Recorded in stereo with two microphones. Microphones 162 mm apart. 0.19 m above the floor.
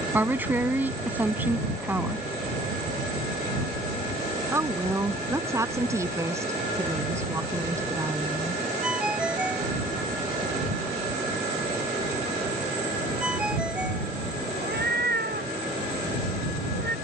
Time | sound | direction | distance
0.1 | a woman speaking | 10° right (ahead or behind) | ?
4.5 | a woman speaking | 15° right (ahead or behind) | ?
8.8 | a ringtone | 5° right (ahead or behind) | ?
14.6 | a cat meowing | 70° right (ahead or behind) | ?